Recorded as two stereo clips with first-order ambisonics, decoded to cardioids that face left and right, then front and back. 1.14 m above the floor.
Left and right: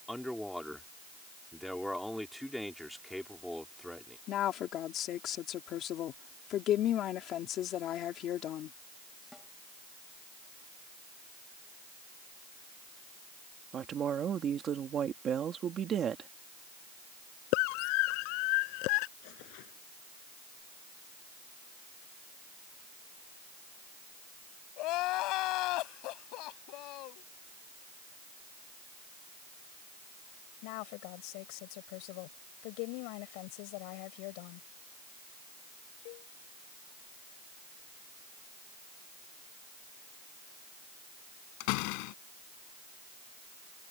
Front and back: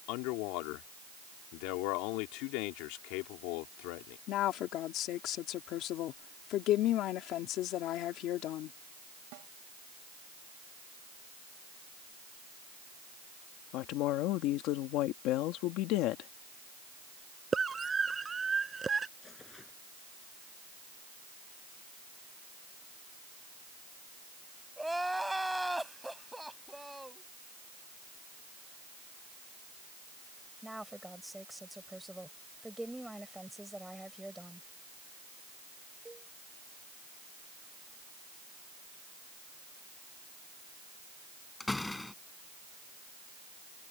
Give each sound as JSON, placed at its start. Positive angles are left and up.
{"t": 0.1, "sound": "a man speaking", "azimuth_deg": 5}
{"t": 4.3, "sound": "a woman speaking", "azimuth_deg": 40}
{"t": 9.3, "sound": "a snare drum", "azimuth_deg": 175}
{"t": 13.7, "sound": "a woman speaking", "azimuth_deg": -30}
{"t": 17.5, "sound": "a scream", "azimuth_deg": 105}
{"t": 19.2, "sound": "tearing paper", "azimuth_deg": 75}
{"t": 24.8, "sound": "crying", "azimuth_deg": 95}
{"t": 30.6, "sound": "a woman speaking", "azimuth_deg": 95}
{"t": 36.0, "sound": "a cowbell", "azimuth_deg": 95}
{"t": 41.6, "sound": "a door slam", "azimuth_deg": 85}